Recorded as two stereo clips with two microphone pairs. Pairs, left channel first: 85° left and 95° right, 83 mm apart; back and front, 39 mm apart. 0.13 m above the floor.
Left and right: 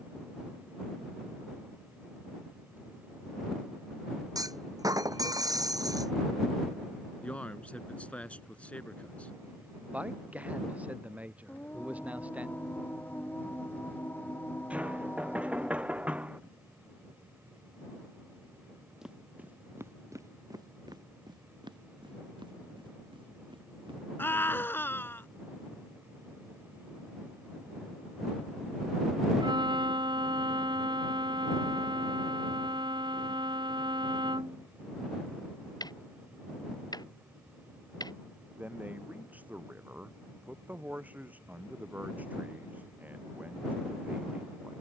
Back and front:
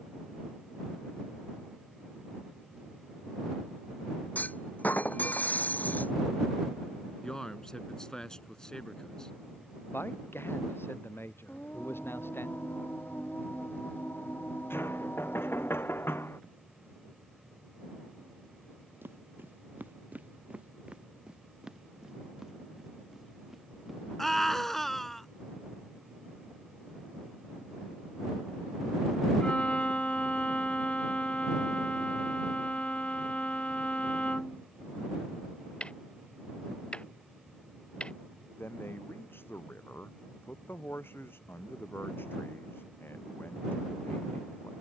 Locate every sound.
4.3 s a clunk: 140° right
7.2 s a man speaking: 135° left
9.9 s a man speaking: 170° right
11.5 s singing: 150° left
14.7 s knocking: 170° right
19.0 s footsteps: 15° right; by 24.0 s 90° right
24.2 s a scream: 105° left
29.4 s a violin: 125° right
35.8 s ticking: 120° left
38.6 s a man speaking: 165° right